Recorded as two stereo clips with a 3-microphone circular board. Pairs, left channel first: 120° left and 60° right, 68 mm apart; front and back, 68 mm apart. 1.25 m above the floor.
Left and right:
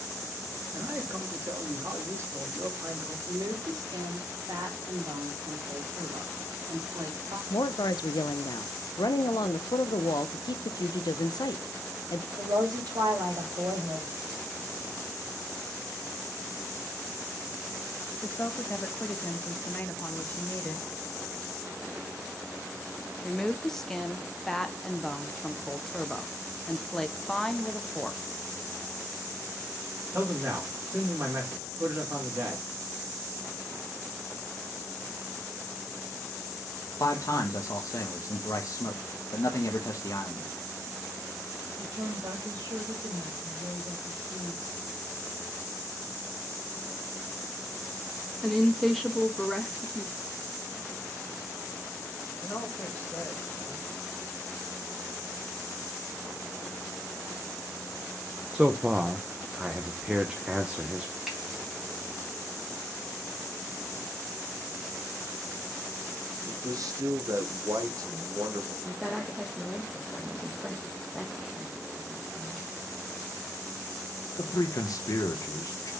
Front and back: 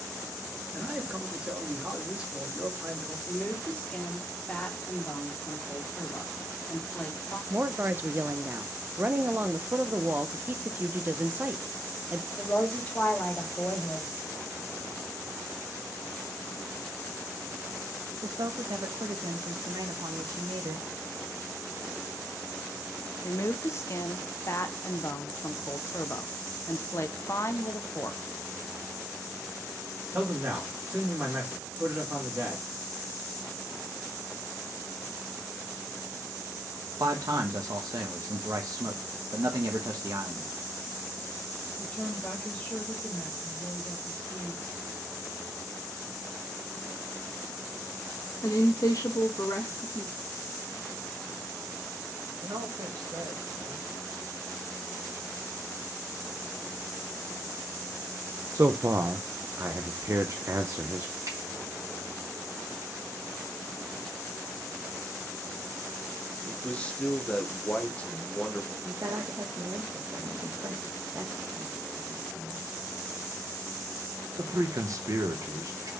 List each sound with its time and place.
0.7 s a man speaking: 110° right, 1.7 m
3.3 s a woman speaking: 75° right, 2.5 m
7.5 s a woman speaking: 120° left, 0.5 m
12.4 s a woman speaking: 70° right, 2.5 m
18.2 s a woman speaking: straight behind, 1.3 m
23.2 s a woman speaking: 35° left, 0.7 m
30.1 s a man speaking: 115° right, 2.5 m
37.0 s a man speaking: 150° left, 0.9 m
41.8 s a woman speaking: 65° right, 1.8 m
48.4 s a woman speaking: 35° left, 1.7 m
52.4 s a man speaking: straight behind, 2 m
58.5 s a man speaking: 135° right, 0.7 m
61.3 s a finger snap: 145° right, 3 m
66.5 s a man speaking: 70° right, 1.2 m
68.8 s a woman speaking: 145° right, 1.2 m
74.3 s a man speaking: 145° left, 1.1 m